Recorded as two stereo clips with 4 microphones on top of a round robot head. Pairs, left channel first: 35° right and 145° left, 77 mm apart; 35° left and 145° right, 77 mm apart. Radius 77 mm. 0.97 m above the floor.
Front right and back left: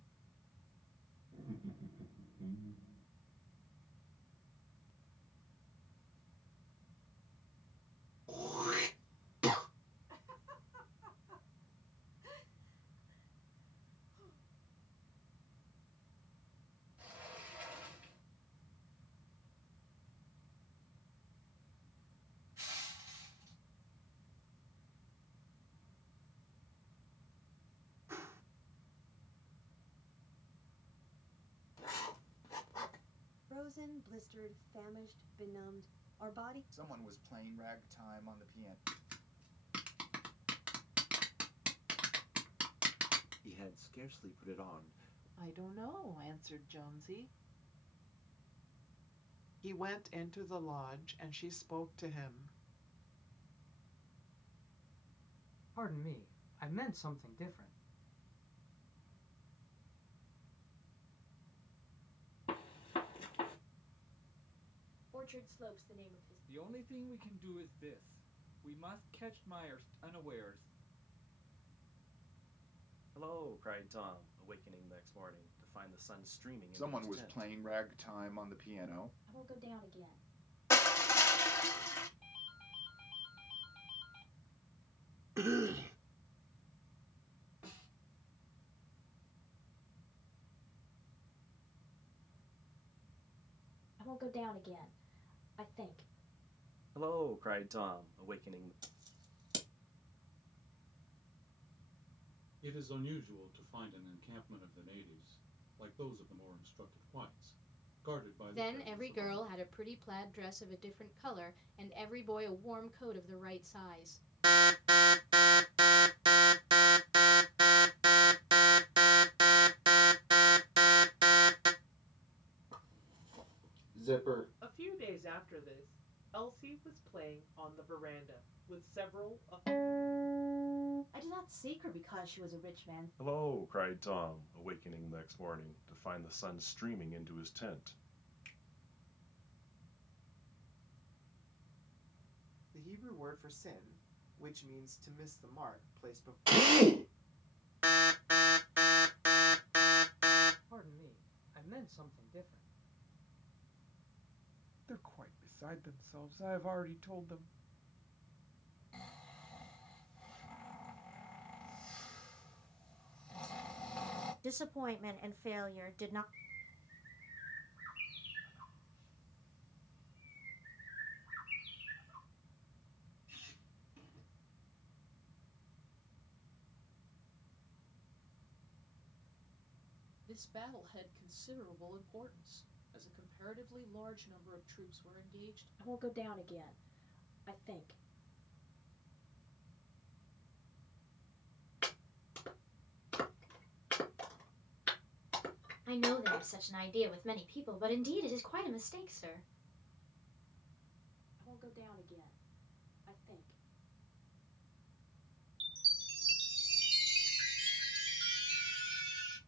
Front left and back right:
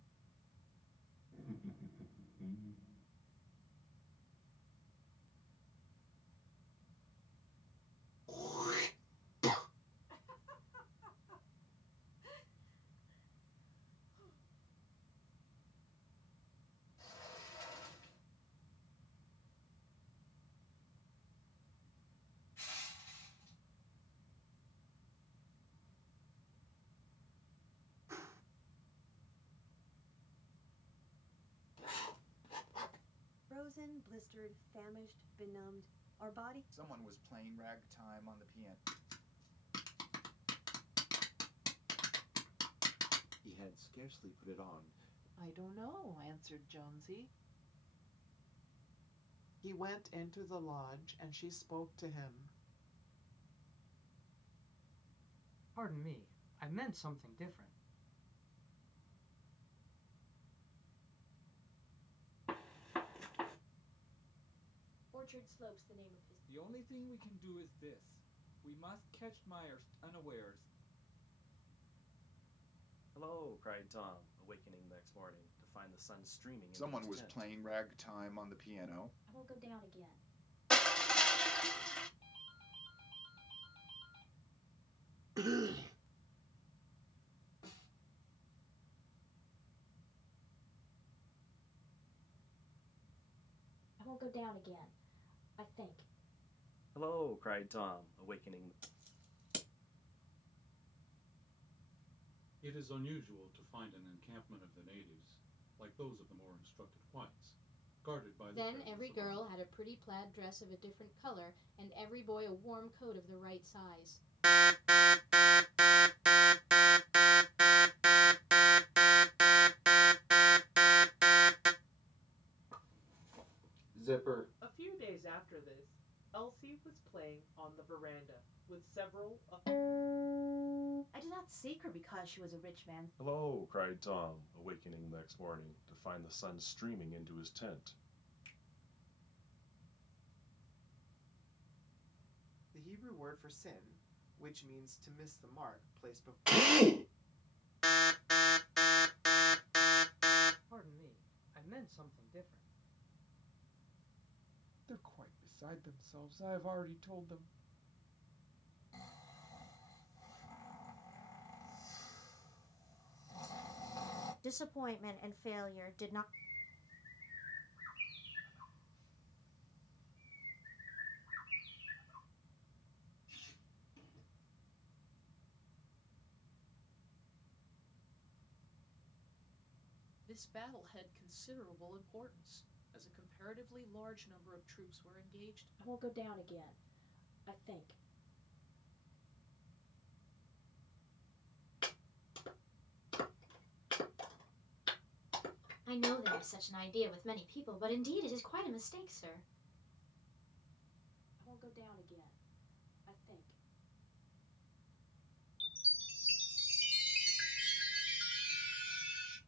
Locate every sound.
1.3 s laughter: 130° left, 1.1 m
8.3 s throat clearing: 70° left, 2 m
10.1 s a giggle: 90° left, 3 m
17.0 s a sliding door: 75° left, 1.6 m
22.6 s crushing: 100° left, 1.7 m
28.1 s a whoosh: straight behind, 0.6 m
31.8 s writing: 15° left, 0.6 m
33.5 s a woman speaking: 160° left, 1.2 m
36.7 s a man speaking: 170° left, 1.0 m
38.9 s tapping: 70° left, 1.3 m
43.4 s a man speaking: 25° left, 1.4 m
45.4 s a woman speaking: straight behind, 0.7 m
49.6 s a woman speaking: 40° left, 0.9 m
55.8 s a man speaking: 65° right, 1.0 m
62.5 s a gunshot: 45° right, 0.6 m
65.1 s a woman speaking: 80° left, 3 m
66.5 s a man speaking: 80° left, 1.2 m
73.2 s a man speaking: 90° left, 0.9 m
76.7 s a man speaking: 130° left, 0.8 m
79.3 s a woman speaking: 135° left, 1.7 m
80.7 s crushing: 35° right, 0.8 m
82.2 s a ringtone: 50° left, 2.5 m
85.4 s a cough: 170° right, 0.5 m
87.6 s a snare drum: 70° left, 3 m
94.0 s a woman speaking: 55° left, 1.7 m
97.0 s a man speaking: 100° left, 0.8 m
98.8 s scissors: 150° left, 1.6 m
102.6 s a man speaking: 145° left, 1.2 m
108.5 s a woman speaking: 55° left, 1.4 m
114.4 s an alarm: 140° left, 0.9 m
122.7 s a zipper: 150° left, 1.7 m
124.6 s a woman speaking: 75° left, 2 m
129.7 s a guitar: 45° left, 0.6 m
131.1 s a woman speaking: 120° left, 1.5 m
133.2 s a man speaking: 20° left, 0.9 m
138.4 s a finger snap: 40° left, 2.5 m
142.7 s a man speaking: 135° left, 1.1 m
146.5 s a drill: 140° left, 1.5 m
147.8 s an alarm: 120° left, 1.5 m
150.7 s a man speaking: 160° left, 1.0 m
154.9 s a woman speaking: 150° right, 0.6 m
158.9 s snoring: 35° left, 0.8 m
164.4 s a woman speaking: 85° left, 0.7 m
166.3 s a bird: 75° left, 2.5 m
173.3 s a squeak: 75° left, 3 m
180.3 s a woman speaking: 125° left, 1.1 m
185.8 s a woman speaking: 35° left, 2.5 m
191.8 s chopping: 35° left, 2.5 m
195.9 s a woman speaking: 75° left, 2.5 m
201.4 s a woman speaking: 85° left, 2.5 m
205.6 s a chime: 145° left, 1.1 m